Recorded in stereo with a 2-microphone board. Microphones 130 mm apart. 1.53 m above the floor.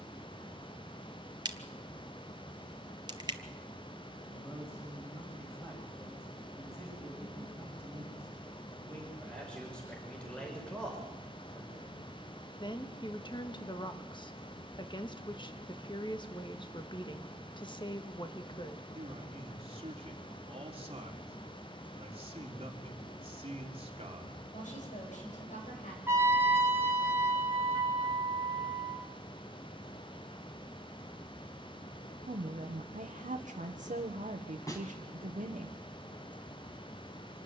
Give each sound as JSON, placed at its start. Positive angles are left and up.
{"t": 1.4, "sound": "a crack", "side_deg": -35, "distance_m": 1.5}
{"t": 4.2, "sound": "a man speaking", "side_deg": 20, "distance_m": 7.0}
{"t": 9.2, "sound": "a man speaking", "side_deg": 10, "distance_m": 5.5}
{"t": 12.6, "sound": "a woman speaking", "side_deg": 35, "distance_m": 1.6}
{"t": 18.9, "sound": "a man speaking", "side_deg": -45, "distance_m": 4.0}
{"t": 24.5, "sound": "a woman speaking", "side_deg": 75, "distance_m": 8.5}
{"t": 26.1, "sound": "a trumpet", "side_deg": -20, "distance_m": 4.0}
{"t": 32.3, "sound": "a woman speaking", "side_deg": -80, "distance_m": 1.3}
{"t": 34.7, "sound": "a snare drum", "side_deg": 25, "distance_m": 4.0}